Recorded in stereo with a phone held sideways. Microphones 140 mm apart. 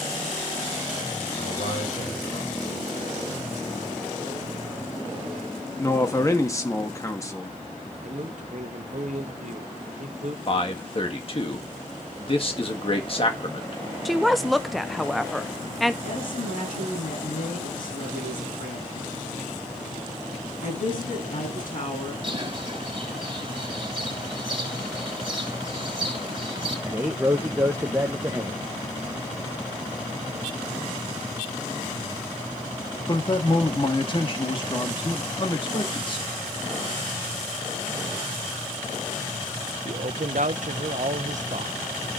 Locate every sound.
1.4 s a man speaking: 85° left, 5 m
5.8 s a man speaking: 20° left (ahead or behind), 1.4 m
8.0 s a man speaking: 60° right (ahead or behind), 1.4 m
10.5 s a man speaking: 40° left (ahead or behind), 1.6 m
14.1 s a woman speaking: centre (ahead or behind), 0.7 m
16.0 s a woman speaking: 80° left, 9.5 m
22.2 s a bird: 40° right (ahead or behind), 2.5 m
26.9 s a man speaking: 15° right (ahead or behind), 0.8 m
33.1 s a man speaking: 35° left (ahead or behind), 1.6 m
39.9 s a man speaking: 60° right (ahead or behind), 0.6 m